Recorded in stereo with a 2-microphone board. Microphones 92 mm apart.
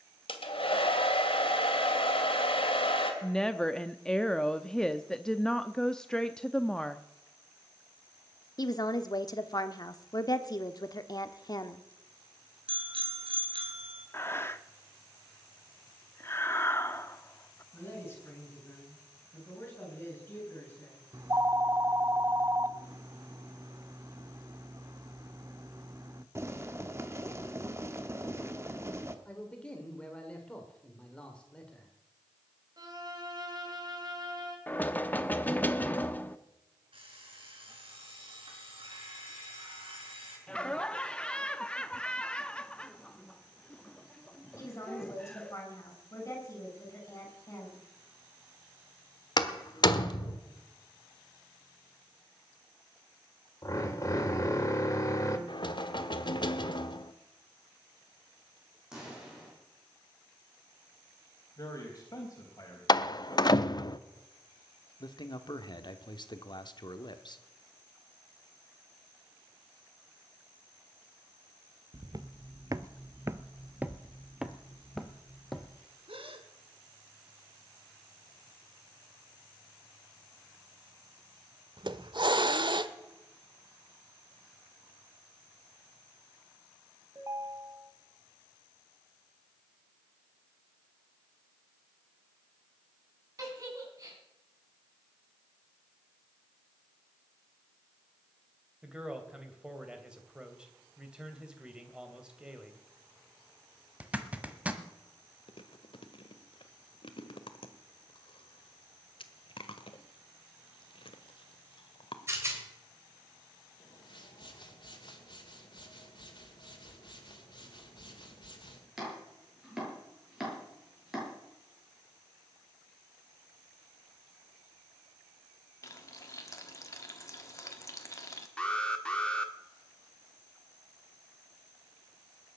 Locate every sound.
0.3 s a hair dryer: 75° left (ahead or behind), 2 m
3.2 s a woman speaking: 5° left (ahead or behind), 0.6 m
8.6 s a woman speaking: 45° left (ahead or behind), 1.1 m
12.7 s a bicycle bell: 80° right, 2.5 m
14.1 s breathing: 25° left (ahead or behind), 0.7 m
17.7 s a man speaking: 25° left (ahead or behind), 9 m
21.1 s a phone ringing: 35° right (ahead or behind), 0.8 m
26.4 s boiling: 30° right (ahead or behind), 1.2 m
29.2 s a man speaking: 10° left (ahead or behind), 2.5 m
32.8 s a violin: 45° right (ahead or behind), 2.5 m
34.7 s knocking: 20° left (ahead or behind), 0.8 m
36.9 s an alarm clock: 70° right (ahead or behind), 5 m
40.5 s laughter: 10° left (ahead or behind), 0.7 m
44.6 s a woman speaking: 30° left (ahead or behind), 6.5 m
49.4 s a door slam: 50° left (ahead or behind), 1.3 m
53.6 s a drill: 35° left (ahead or behind), 1.5 m
55.5 s knocking: 55° left (ahead or behind), 1.0 m
58.9 s a pop: 5° right (ahead or behind), 9.5 m
61.6 s a man speaking: 40° left (ahead or behind), 3.5 m
62.9 s a door slam: 50° left (ahead or behind), 0.5 m
65.0 s a man speaking: 55° left (ahead or behind), 1.2 m
71.9 s footsteps: 40° right (ahead or behind), 0.9 m; by 75.8 s 5° left (ahead or behind), 1.7 m
76.1 s a gasp: 80° right, 1.6 m
81.8 s a hiss: 60° right (ahead or behind), 0.8 m
87.2 s a ringtone: 40° right (ahead or behind), 2.5 m
93.4 s a giggle: 40° right (ahead or behind), 4.5 m
98.8 s a man speaking: 10° right (ahead or behind), 2.5 m
104.0 s a zipper: 15° right (ahead or behind), 1.3 m
105.5 s chewing: 65° left (ahead or behind), 1.4 m
112.3 s a rattle: 30° right (ahead or behind), 3 m
113.8 s a whoosh: 55° left (ahead or behind), 2.5 m
119.0 s chopping: 5° right (ahead or behind), 8.5 m
125.8 s frying: 35° left (ahead or behind), 1.5 m
128.6 s an alarm: 10° left (ahead or behind), 1.4 m